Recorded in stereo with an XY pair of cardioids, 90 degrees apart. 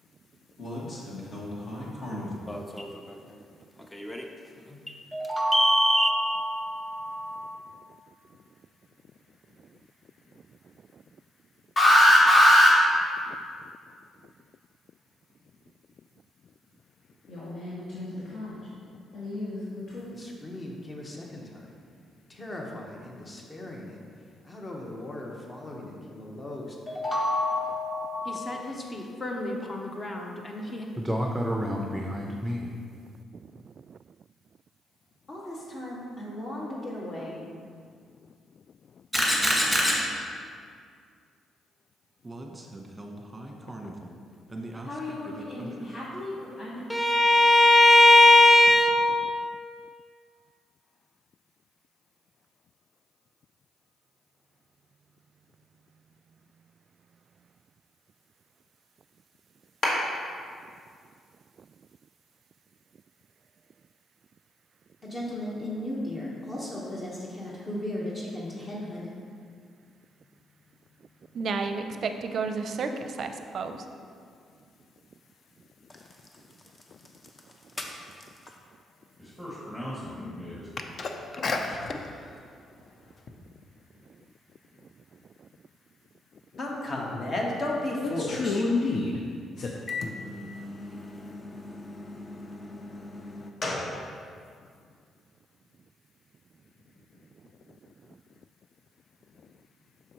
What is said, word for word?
Words have held high coronary. Words over. Okay, you ready? Young man returned to the cottage, and the youth who had twitched. The scream came a second time, terrifying and despairing, and out over the water following it came a low scream. He set his feet firmly upon the ground, and he... The dog got around behind me. All this time, I longed to get away. Floods had held high carnival, and the aspect of the country... Happily or unhappily? A gentleman in New Deer also possessed a cat who reared a chicken to henhood. Now you expect to go to the circus, I suppose. His first pronouncement is... Come, come, man, don't be foolish. It's true indeed. It's a...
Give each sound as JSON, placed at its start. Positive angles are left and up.
{"t": 0.6, "sound": "a man speaking", "azimuth_deg": 50, "distance_m": 2.0}
{"t": 2.5, "sound": "an alarm", "azimuth_deg": 5, "distance_m": 0.5}
{"t": 5.1, "sound": "a chime", "azimuth_deg": -10, "distance_m": 0.7}
{"t": 11.8, "sound": "an alarm", "azimuth_deg": 40, "distance_m": 2.5}
{"t": 17.3, "sound": "a woman speaking", "azimuth_deg": 60, "distance_m": 1.8}
{"t": 20.1, "sound": "a man speaking", "azimuth_deg": 25, "distance_m": 1.2}
{"t": 26.9, "sound": "a chime", "azimuth_deg": 15, "distance_m": 0.8}
{"t": 28.2, "sound": "a woman speaking", "azimuth_deg": 25, "distance_m": 1.0}
{"t": 31.0, "sound": "a man speaking", "azimuth_deg": -10, "distance_m": 0.6}
{"t": 35.3, "sound": "a woman speaking", "azimuth_deg": 55, "distance_m": 2.0}
{"t": 39.1, "sound": "a camera shutter", "azimuth_deg": 0, "distance_m": 1.9}
{"t": 42.2, "sound": "a man speaking", "azimuth_deg": -20, "distance_m": 1.0}
{"t": 44.8, "sound": "a woman speaking", "azimuth_deg": 55, "distance_m": 2.0}
{"t": 46.9, "sound": "a violin", "azimuth_deg": 0, "distance_m": 0.6}
{"t": 59.8, "sound": "a clap", "azimuth_deg": 55, "distance_m": 1.6}
{"t": 65.0, "sound": "a woman speaking", "azimuth_deg": 30, "distance_m": 1.3}
{"t": 71.3, "sound": "a woman speaking", "azimuth_deg": -60, "distance_m": 0.5}
{"t": 75.9, "sound": "frying", "azimuth_deg": 30, "distance_m": 0.8}
{"t": 79.2, "sound": "a man speaking", "azimuth_deg": 10, "distance_m": 2.0}
{"t": 80.8, "sound": "a sneeze", "azimuth_deg": 45, "distance_m": 0.7}
{"t": 86.6, "sound": "a man speaking", "azimuth_deg": 40, "distance_m": 1.4}
{"t": 88.0, "sound": "a man speaking", "azimuth_deg": 65, "distance_m": 0.6}
{"t": 89.9, "sound": "a microwave", "azimuth_deg": 25, "distance_m": 0.6}
{"t": 93.6, "sound": "a gunshot", "azimuth_deg": 45, "distance_m": 1.2}